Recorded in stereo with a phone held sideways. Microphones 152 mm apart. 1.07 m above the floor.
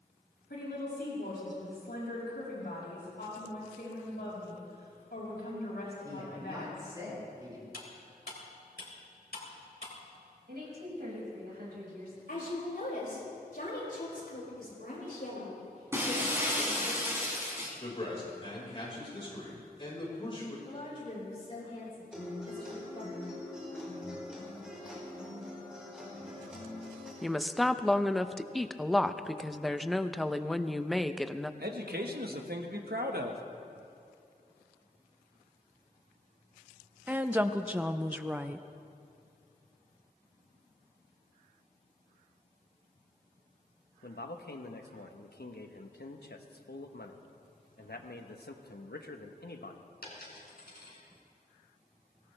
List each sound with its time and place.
0.5 s a woman speaking: 75° left (ahead or behind), 6 m
6.0 s a man speaking: 25° right (ahead or behind), 8 m
7.7 s cutlery clinking: 75° left (ahead or behind), 3 m
10.5 s a woman speaking: 75° right (ahead or behind), 6 m
12.3 s a woman speaking: 65° left (ahead or behind), 6 m
15.9 s breaking glass: 15° right (ahead or behind), 3 m
17.8 s a man speaking: 35° left (ahead or behind), 5 m
20.7 s a woman speaking: 40° left (ahead or behind), 4.5 m
22.1 s a guitar: 5° right (ahead or behind), 5 m
27.2 s a woman speaking: centre (ahead or behind), 0.6 m
31.6 s a man speaking: 75° right (ahead or behind), 1.4 m
37.1 s a woman speaking: 10° right (ahead or behind), 0.5 m
44.0 s a man speaking: 80° left, 1.2 m
50.0 s a dropped coin: 70° left (ahead or behind), 3.5 m